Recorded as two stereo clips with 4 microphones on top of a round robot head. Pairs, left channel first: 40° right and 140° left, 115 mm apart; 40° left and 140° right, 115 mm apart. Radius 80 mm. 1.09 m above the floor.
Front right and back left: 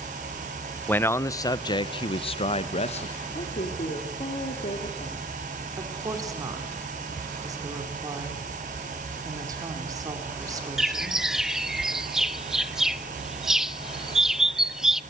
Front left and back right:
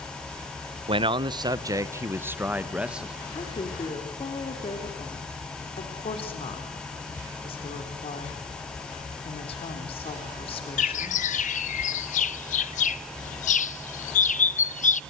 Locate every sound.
0.9 s a man speaking: 110° right, 1.0 m; by 3.2 s 55° right, 1.7 m
3.4 s a woman speaking: 10° right, 3 m
5.8 s a woman speaking: 80° left, 4 m
10.8 s a bird: 55° left, 0.5 m